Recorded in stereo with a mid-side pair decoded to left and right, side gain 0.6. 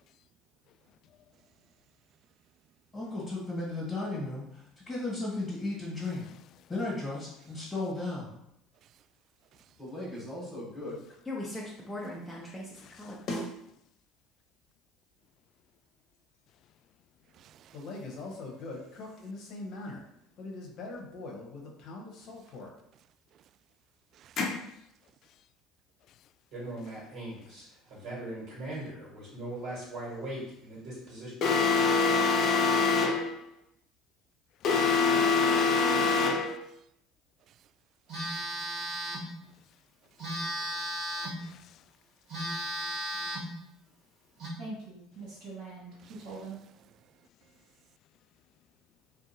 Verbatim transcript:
Uncle took them into the dining room to give them something to eat and drink. Then I dressed and stole down. The lake is also good. Here we searched the border and found traces of color. The leg is also good cooked in the same manner, but it is better boiled with a pound of salt pork. General Matt Ames, a veteran commander, was no less wide awake in the disposition. Thank you, Mister Land, he told him.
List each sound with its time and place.
2.9 s a man speaking: 15° left, 1.2 m
9.8 s a man speaking: straight ahead, 1.1 m
11.2 s a woman speaking: straight ahead, 0.5 m
13.3 s a snare drum: 50° left, 0.8 m
17.7 s a man speaking: 55° left, 0.8 m
24.4 s hammering: 45° left, 0.5 m
26.5 s a man speaking: 70° right, 1.2 m
31.4 s an alarm: 50° left, 0.6 m
38.1 s a phone buzzing: 65° right, 1.3 m
44.6 s a woman speaking: 60° right, 1.5 m